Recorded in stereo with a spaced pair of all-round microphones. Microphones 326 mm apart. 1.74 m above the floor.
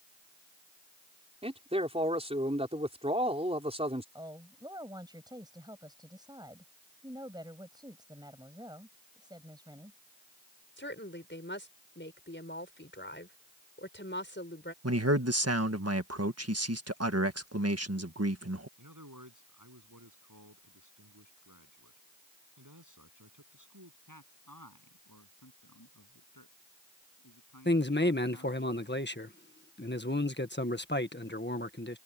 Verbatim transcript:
It therefore assumed that the withdrawal of the southern... Oh, Laura wants your taste to help us to decide. You know better what suits the Mademoiselle, said Miss Rennie. Certainly they must make the Amalfi Drive, or Tommaso Lubre... When he heard the sound of my approach, he ceased to utter exclamations of grief and horror. In other words, I was what is called a distinguished graduate, and as such I took the school... Cat's eye, or sunstone, of the church. Is a kind Things may mend for him on the glacier, and his wounds get some respite under warmer conditions.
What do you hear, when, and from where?
1.4 s a man speaking: 20° right (ahead or behind)
4.2 s a woman speaking: 10° right (ahead or behind)
10.8 s a woman speaking: 35° left (ahead or behind)
14.8 s a man speaking: 50° right (ahead or behind)
18.8 s a man speaking: 70° right (ahead or behind)
24.1 s a man speaking: 85° left
27.6 s a man speaking: 35° left (ahead or behind)